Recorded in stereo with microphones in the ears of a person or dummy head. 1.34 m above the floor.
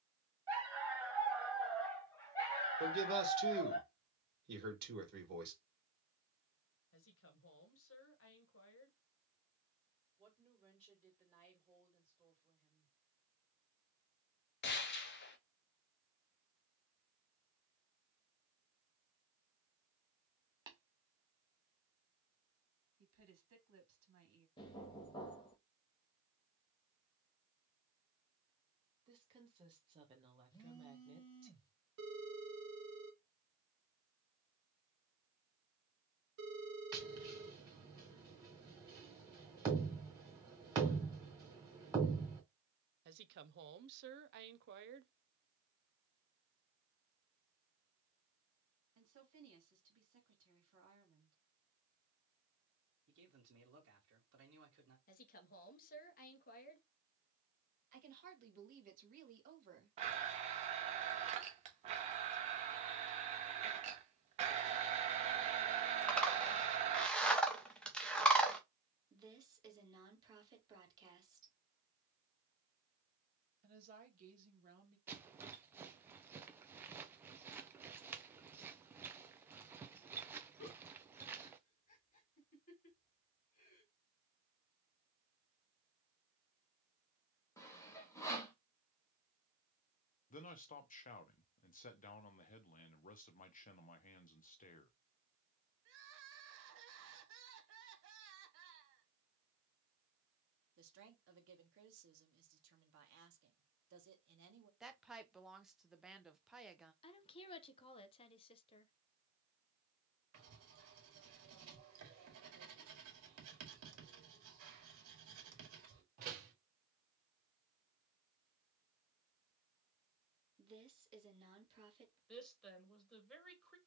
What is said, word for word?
Forgive us too, he heard two or three voices. Has he come home, sir? I inquired. What new venture did the night hold in store for him? He put his thick lips to my ear. This consists of an electromagnet. Has he come home, sir? I inquired. And so Phineas is to be secretary for Ireland. He gave them to me to look after, but I knew I could not. Has he come home, sir? I inquired. I can hardly believe it's really over. This is a non-profit broadcast. And as I, gazing round me... Then I stopped shouting and sat down on the headland and rested my chin on my hands and stared. The strength of a given criticism is determined by asking, does it in any way... That pipe belongs to the band of Payagun. I don't care what you call it, said his sister. This is a non-profit... This, then, was the very creep...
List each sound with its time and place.
0.5 s a dog barking: 15° right (ahead or behind), 2 m; by 3.8 s 40° left (ahead or behind), 1.5 m
2.8 s a man speaking: 55° right (ahead or behind), 1.9 m
6.9 s a woman speaking: 70° left (ahead or behind), 1.2 m
10.2 s a woman speaking: 25° right (ahead or behind), 2 m
14.6 s a gunshot: 55° left (ahead or behind), 0.7 m
20.7 s tapping: 20° right (ahead or behind), 1.3 m
23.0 s a woman speaking: 80° right, 2.5 m
24.6 s knocking: 25° left (ahead or behind), 1.0 m
29.1 s a woman speaking: 30° right (ahead or behind), 1.2 m
30.5 s a phone buzzing: 20° left (ahead or behind), 0.8 m
32.0 s a phone ringing: 75° right (ahead or behind), 1.5 m
36.9 s tapping: 25° right (ahead or behind), 2.5 m
43.0 s a woman speaking: 60° right (ahead or behind), 0.7 m
49.0 s a woman speaking: 85° right, 2.0 m
53.1 s a man speaking: 70° right (ahead or behind), 1.9 m
55.1 s a woman speaking: 50° left (ahead or behind), 1.0 m
57.9 s a woman speaking: 45° right (ahead or behind), 2 m
60.0 s a blender: 35° right (ahead or behind), 0.9 m
66.1 s a zipper: 10° left (ahead or behind), 0.9 m
69.1 s a woman speaking: 25° right (ahead or behind), 1.9 m
73.6 s a woman speaking: 50° right (ahead or behind), 1.5 m
75.1 s a rattle: 15° right (ahead or behind), 0.6 m
80.6 s a giggle: 45° left (ahead or behind), 1.7 m
87.6 s sawing: 15° left (ahead or behind), 0.9 m
90.3 s a man speaking: 40° left (ahead or behind), 0.7 m
95.8 s crying: 60° right (ahead or behind), 0.9 m
100.8 s a woman speaking: 70° right (ahead or behind), 1.1 m
104.8 s a woman speaking: 5° left (ahead or behind), 0.6 m
107.0 s a woman speaking: 35° left (ahead or behind), 0.7 m
110.3 s writing: 85° right, 2 m
116.2 s a door slam: 50° right (ahead or behind), 1.7 m
120.6 s a woman speaking: 30° right (ahead or behind), 1.8 m
122.3 s a woman speaking: 5° left (ahead or behind), 1.7 m